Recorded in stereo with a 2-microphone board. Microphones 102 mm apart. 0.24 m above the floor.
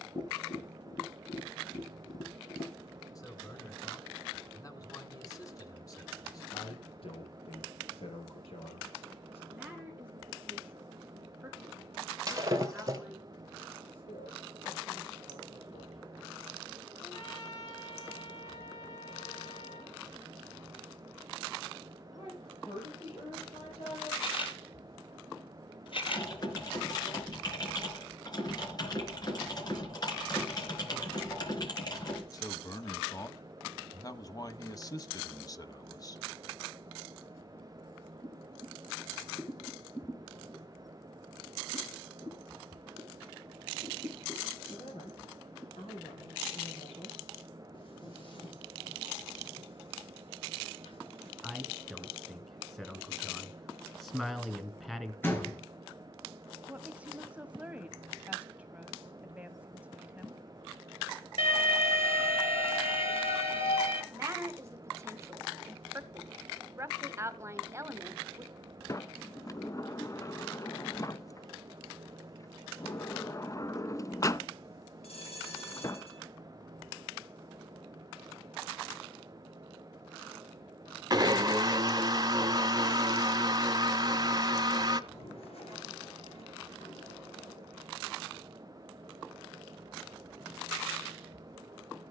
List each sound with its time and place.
0.1 s tapping: 85° left, 4 m
3.1 s a man speaking: 35° left (ahead or behind), 3 m
6.5 s a man speaking: 65° left (ahead or behind), 4 m
9.5 s a woman speaking: 15° right (ahead or behind), 3 m
12.3 s breaking glass: 35° right (ahead or behind), 2.5 m
13.8 s a man speaking: 60° left (ahead or behind), 7 m
17.0 s a trumpet: 45° left (ahead or behind), 8.5 m
22.1 s a woman speaking: 75° left (ahead or behind), 4.5 m
24.2 s a camera shutter: 55° left (ahead or behind), 3 m
26.1 s typing on a keyboard: 40° left (ahead or behind), 4 m
32.3 s a man speaking: 35° left (ahead or behind), 1.2 m
38.2 s boiling: 30° left (ahead or behind), 4.5 m
44.7 s a woman speaking: 60° left (ahead or behind), 6 m
47.7 s footsteps: 50° left (ahead or behind), 7.5 m; by 51.3 s 60° left (ahead or behind), 9 m
51.4 s a man speaking: 5° left (ahead or behind), 2 m
55.2 s a door slam: 20° left (ahead or behind), 3 m
56.7 s a woman speaking: 15° right (ahead or behind), 1.3 m
61.4 s an alarm: 65° left (ahead or behind), 3 m
64.1 s a woman speaking: 25° right (ahead or behind), 1.1 m
68.9 s a sliding door: 35° left (ahead or behind), 0.6 m
75.0 s a bell: 75° left (ahead or behind), 7 m
81.1 s a blender: 40° right (ahead or behind), 0.9 m
85.1 s a toilet flushing: 70° left (ahead or behind), 8 m